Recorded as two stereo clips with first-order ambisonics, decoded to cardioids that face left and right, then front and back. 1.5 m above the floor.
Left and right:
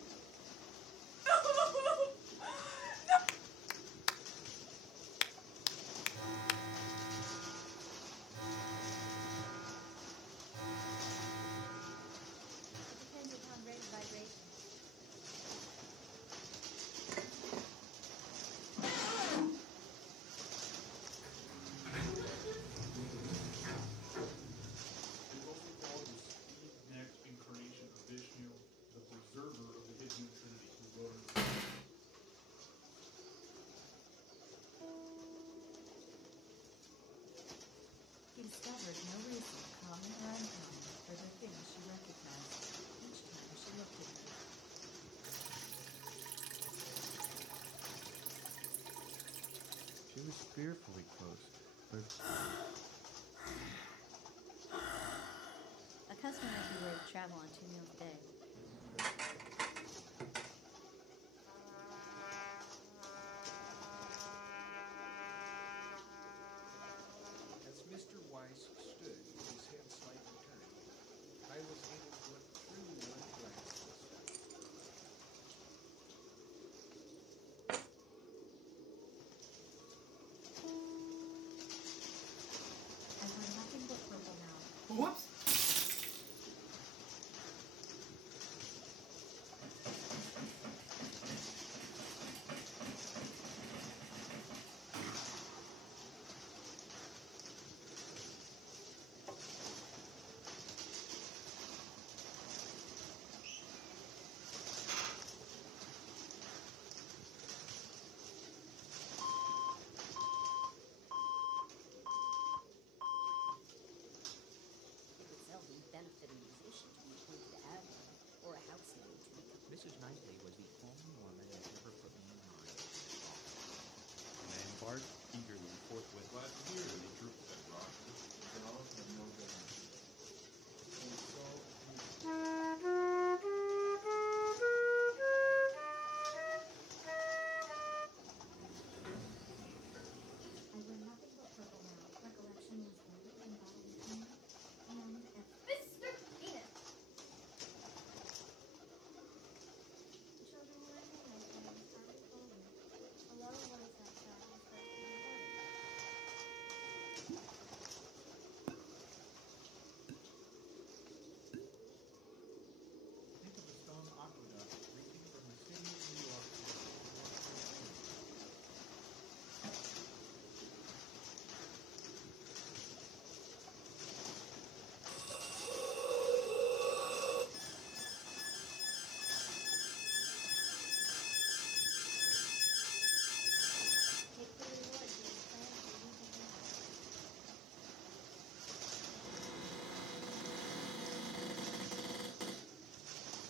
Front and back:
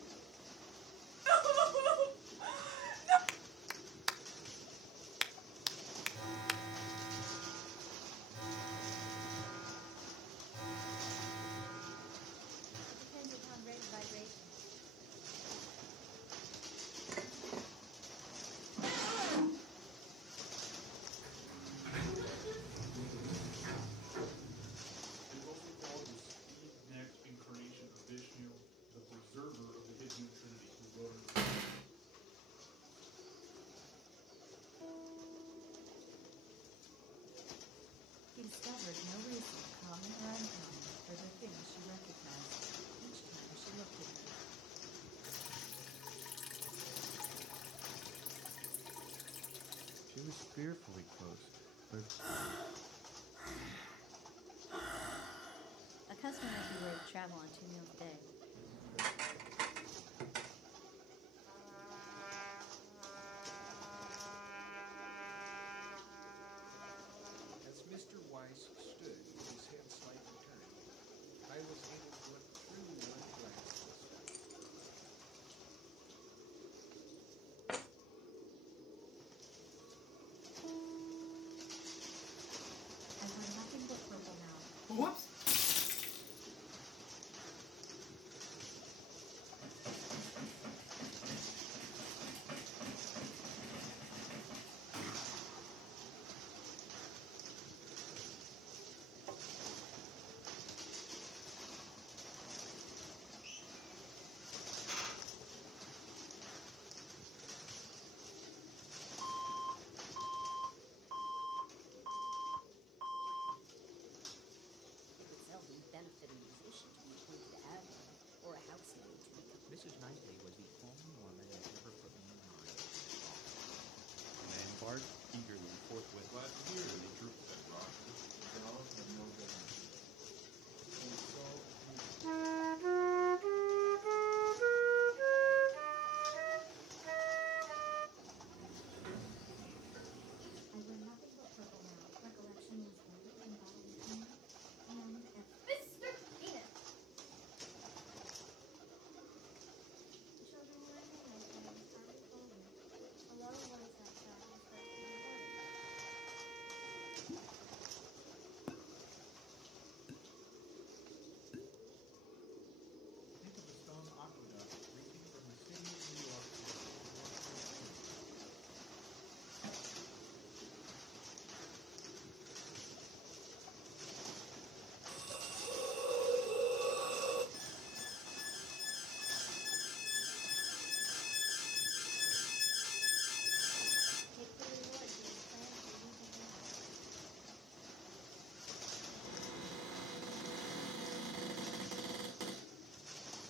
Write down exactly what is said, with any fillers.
He discovered no reason, common or uncommon, for the things she recognized each time she looked at him. She was fearfully close, but... A customer if you were to travel on two meals a day. Mister Weiss stood with his head slightly turned. I was able to look through one glass. I heard nothing but purple now. Whoops! Benefiting musician to be put to Avalon, or a housemaid to become. Missus Knightley was the only woman that ever put me in mind. And Bart eagerly forthwith glad to hear the truth of that rock. And all of them know that. And so I wear nothing but purple now. Recollection was older and bodily pain. And Mister Peanut! The children were in the night and I started calling. A low voice outside was heard from the Think of the stone aqueduct reaching from the city of New York to the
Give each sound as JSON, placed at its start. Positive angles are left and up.
{"t": 1.3, "sound": "a scream", "azimuth_deg": -145, "distance_m": 1.1}
{"t": 3.3, "sound": "a clap", "azimuth_deg": 95, "distance_m": 0.5}
{"t": 6.1, "sound": "an alarm", "azimuth_deg": -125, "distance_m": 4.5}
{"t": 12.9, "sound": "a woman speaking", "azimuth_deg": -140, "distance_m": 1.2}
{"t": 17.1, "sound": "dishes clattering", "azimuth_deg": -125, "distance_m": 1.0}
{"t": 18.8, "sound": "a scream", "azimuth_deg": 130, "distance_m": 3.0}
{"t": 21.2, "sound": "a sliding door", "azimuth_deg": 180, "distance_m": 5.0}
{"t": 25.3, "sound": "a man speaking", "azimuth_deg": 135, "distance_m": 4.0}
{"t": 31.3, "sound": "a door slam", "azimuth_deg": 170, "distance_m": 3.0}
{"t": 34.8, "sound": "a piano", "azimuth_deg": -115, "distance_m": 1.5}
{"t": 38.4, "sound": "a woman speaking", "azimuth_deg": 130, "distance_m": 1.6}
{"t": 45.2, "sound": "dripping", "azimuth_deg": -65, "distance_m": 0.9}
{"t": 50.1, "sound": "a man speaking", "azimuth_deg": -130, "distance_m": 0.5}
{"t": 52.2, "sound": "a gasp", "azimuth_deg": 100, "distance_m": 2.5}
{"t": 56.1, "sound": "a woman speaking", "azimuth_deg": 50, "distance_m": 1.0}
{"t": 58.5, "sound": "dishes clattering", "azimuth_deg": -160, "distance_m": 1.0}
{"t": 61.5, "sound": "a trumpet", "azimuth_deg": 100, "distance_m": 2.0}
{"t": 67.6, "sound": "a man speaking", "azimuth_deg": -175, "distance_m": 1.5}
{"t": 74.3, "sound": "keys jangling", "azimuth_deg": -90, "distance_m": 1.1}
{"t": 80.6, "sound": "a piano", "azimuth_deg": 140, "distance_m": 3.5}
{"t": 83.2, "sound": "a woman speaking", "azimuth_deg": 135, "distance_m": 3.0}
{"t": 84.9, "sound": "breaking glass", "azimuth_deg": -45, "distance_m": 1.1}
{"t": 89.6, "sound": "dishes clattering", "azimuth_deg": -120, "distance_m": 4.5}
{"t": 94.9, "sound": "a gunshot", "azimuth_deg": -110, "distance_m": 3.0}
{"t": 99.3, "sound": "tapping", "azimuth_deg": 180, "distance_m": 0.6}
{"t": 103.4, "sound": "a drill", "azimuth_deg": -100, "distance_m": 1.7}
{"t": 109.2, "sound": "an alarm", "azimuth_deg": -135, "distance_m": 4.0}
{"t": 115.2, "sound": "a woman speaking", "azimuth_deg": -140, "distance_m": 1.2}
{"t": 119.7, "sound": "a man speaking", "azimuth_deg": -110, "distance_m": 0.7}
{"t": 124.4, "sound": "a man speaking", "azimuth_deg": 155, "distance_m": 0.7}
{"t": 126.3, "sound": "a man speaking", "azimuth_deg": 165, "distance_m": 2.0}
{"t": 128.4, "sound": "a man speaking", "azimuth_deg": -175, "distance_m": 1.7}
{"t": 132.2, "sound": "a flute", "azimuth_deg": 170, "distance_m": 0.5}
{"t": 138.2, "sound": "a sliding door", "azimuth_deg": 160, "distance_m": 2.0}
{"t": 140.7, "sound": "a woman speaking", "azimuth_deg": -150, "distance_m": 1.7}
{"t": 142.2, "sound": "a woman speaking", "azimuth_deg": -160, "distance_m": 4.0}
{"t": 145.7, "sound": "a shout", "azimuth_deg": 165, "distance_m": 5.5}
{"t": 150.4, "sound": "a woman speaking", "azimuth_deg": 170, "distance_m": 6.0}
{"t": 154.7, "sound": "a violin", "azimuth_deg": -110, "distance_m": 3.5}
{"t": 157.3, "sound": "a pop", "azimuth_deg": -80, "distance_m": 0.6}
{"t": 163.4, "sound": "a man speaking", "azimuth_deg": -50, "distance_m": 1.5}
{"t": 169.6, "sound": "a snare drum", "azimuth_deg": 170, "distance_m": 7.5}
{"t": 175.1, "sound": "a hiss", "azimuth_deg": -135, "distance_m": 2.5}
{"t": 177.5, "sound": "an alarm", "azimuth_deg": 60, "distance_m": 1.2}
{"t": 184.3, "sound": "a woman speaking", "azimuth_deg": -150, "distance_m": 3.5}
{"t": 189.1, "sound": "a cupboard door", "azimuth_deg": -175, "distance_m": 5.5}